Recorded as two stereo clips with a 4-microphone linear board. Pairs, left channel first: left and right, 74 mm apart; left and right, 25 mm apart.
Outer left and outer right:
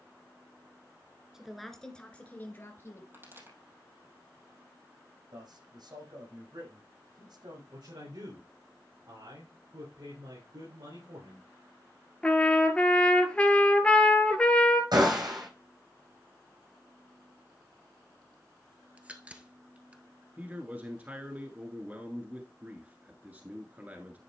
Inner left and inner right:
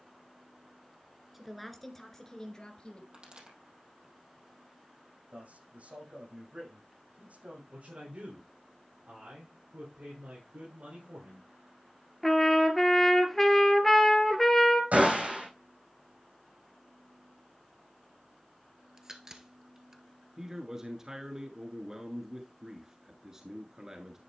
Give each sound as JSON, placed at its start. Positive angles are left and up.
{"t": 1.3, "sound": "a woman speaking", "side_deg": -10, "distance_m": 1.6}
{"t": 3.1, "sound": "a pop", "side_deg": -35, "distance_m": 3.0}
{"t": 5.3, "sound": "a man speaking", "side_deg": -75, "distance_m": 5.5}
{"t": 7.7, "sound": "a man speaking", "side_deg": -75, "distance_m": 5.0}
{"t": 12.2, "sound": "a trumpet", "side_deg": 20, "distance_m": 1.2}
{"t": 14.9, "sound": "a gunshot", "side_deg": -75, "distance_m": 4.5}
{"t": 19.0, "sound": "a crack", "side_deg": -15, "distance_m": 1.1}
{"t": 20.4, "sound": "a man speaking", "side_deg": -25, "distance_m": 1.3}